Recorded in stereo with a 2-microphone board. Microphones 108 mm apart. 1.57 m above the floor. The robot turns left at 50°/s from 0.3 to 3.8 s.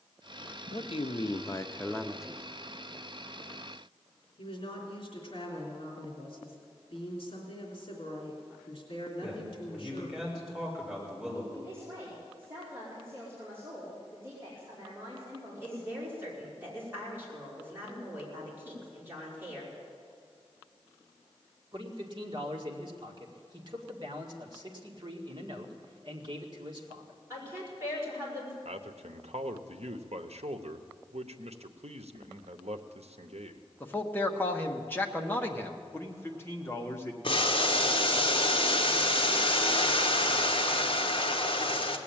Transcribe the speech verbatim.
What do you mean by calamity? He was not used to traveling in omnibuses, being something of a sybarite who spared Yeah, nothing to when he ensure. began to talk about the willow, In this way, self love conceals from us all the defects of our minds and It is bodies. very certain that this Irish girl was not annoyed by the kinks in John's hair. Putting fifteen dollars in his pocket, he took the balance of sixty-three in a note and gave it to his father. I can't bear to have them. Atherton collared the youth by the shoulder, which Mister Pleasman had left disengaged. The folk there call him Jack of Nottingham. Putting fifteen dollars in...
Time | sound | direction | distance
0.7 | a man speaking | 70° left | 0.8 m
4.4 | a woman speaking | 55° left (ahead or behind) | 3.5 m
9.2 | a man speaking | 5° right (ahead or behind) | 5 m
11.5 | a man speaking | 25° right (ahead or behind) | 5 m
15.6 | a woman speaking | 20° right (ahead or behind) | 5 m
21.7 | a man speaking | 45° right (ahead or behind) | 2 m
27.3 | a woman speaking | 25° right (ahead or behind) | 5.5 m
28.6 | a man speaking | 80° right | 0.9 m
33.8 | a man speaking | 20° left (ahead or behind) | 1.3 m
35.9 | a man speaking | 25° left (ahead or behind) | 1.7 m
37.2 | boiling | 50° left (ahead or behind) | 1.1 m